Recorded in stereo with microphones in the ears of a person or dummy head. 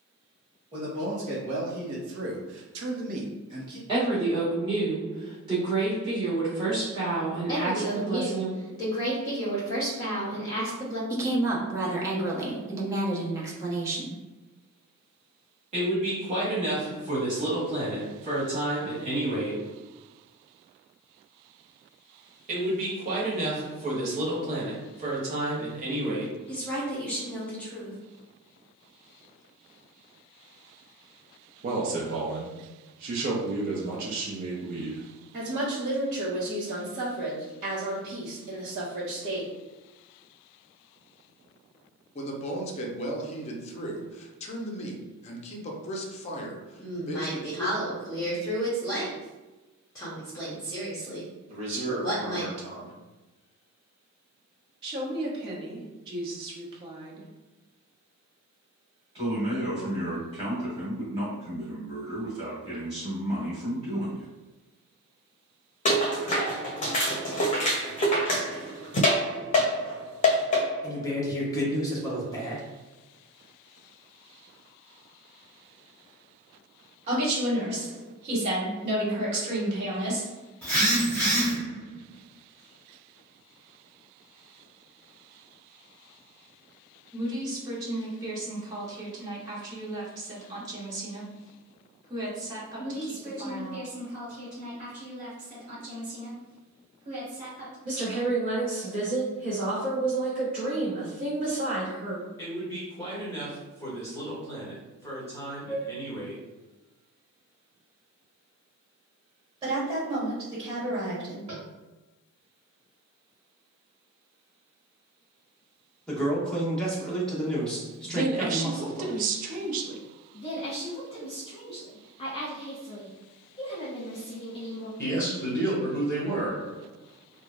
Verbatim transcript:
When the bones get well heated through, turn the meat and keep... Edward the Oak knew the great figure would first bow and Edward ask the, the blessing of... The great figure would first bow and ask the blessing... He came up rather angrily and demanded an explanation. It would be quite enough for this little planet, for a time at any rate. It would be quite enough for this little planet, for a time at any rate. It's right that you should know the truth. Well, said Pauline, she shall believe as much as she may believe. As much literature was used on suffrage as on peace in the suffrage state. When the bones get well heated through, turn the meat and keep a brisk fire. Mm, might be hollow clear through its length, Tom explained seriously. The reserve what might Tom? Show me a penny, Jesus replied. Ptolemy from your account of him would not commit a murder without getting some money from doing it. Can you bear to hear good news as well as bad? I'll get you a nurse, he said, noting her extreme paleness. Moody, Spurgeon, and McPherson called here tonight after you left, said Aunt Jamesina, who had sat up Moody, to keep Spurgeon, the fire. Moody, Spurgeon, and McPherson called here tonight after you left, said Aunt Jamesina, who had sat up to... Mister Henry Lennox's visit, his offer was like a dream, a thing beside her. It would be quite enough for this little planet, for a time at any rate. But at that moment, the cab arrived. The girl clinging desperately to the noose, strained every muscle. Then as she looked at me strangely. Then as she looked at me strangely, I added hastily, you haven't been receiving any more. He asked the dealer who they were.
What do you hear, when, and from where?
0.7 s a man speaking: 35° right (ahead or behind), 1.6 m; by 3.8 s 25° right (ahead or behind), 1.1 m
3.9 s a woman speaking: 20° right (ahead or behind), 1.4 m
7.5 s a woman speaking: 20° left (ahead or behind), 0.8 m
11.1 s a woman speaking: 15° right (ahead or behind), 0.9 m
15.7 s a man speaking: 40° right (ahead or behind), 1.8 m
22.5 s a man speaking: 45° right (ahead or behind), 1.2 m
26.5 s a woman speaking: 10° left (ahead or behind), 0.7 m
31.6 s a man speaking: 45° right (ahead or behind), 0.6 m
35.3 s a woman speaking: 50° right (ahead or behind), 0.8 m
42.1 s a man speaking: 40° left (ahead or behind), 0.6 m
46.8 s a woman speaking: 20° left (ahead or behind), 0.8 m
51.5 s a man speaking: 40° right (ahead or behind), 1.0 m
54.8 s a woman speaking: 25° right (ahead or behind), 1.0 m
59.1 s a man speaking: 30° right (ahead or behind), 1.6 m
65.8 s a rattle: 40° left (ahead or behind), 0.7 m
70.8 s a man speaking: 20° left (ahead or behind), 1.0 m
77.1 s a woman speaking: 40° right (ahead or behind), 1.4 m
80.6 s a phone buzzing: 5° left (ahead or behind), 0.9 m
87.1 s a woman speaking: 20° right (ahead or behind), 1.2 m
92.8 s a woman speaking: 45° right (ahead or behind), 1.8 m
97.8 s a woman speaking: 45° right (ahead or behind), 1.7 m
102.4 s a man speaking: 20° left (ahead or behind), 1.5 m
105.7 s a flute: 50° right (ahead or behind), 1.1 m
109.6 s a woman speaking: 30° right (ahead or behind), 1.4 m
111.5 s tapping: 40° right (ahead or behind), 1.8 m
116.1 s a man speaking: 5° left (ahead or behind), 1.0 m
118.0 s a woman speaking: 45° right (ahead or behind), 0.6 m
120.3 s a woman speaking: 30° left (ahead or behind), 1.0 m
125.0 s a man speaking: 15° left (ahead or behind), 1.6 m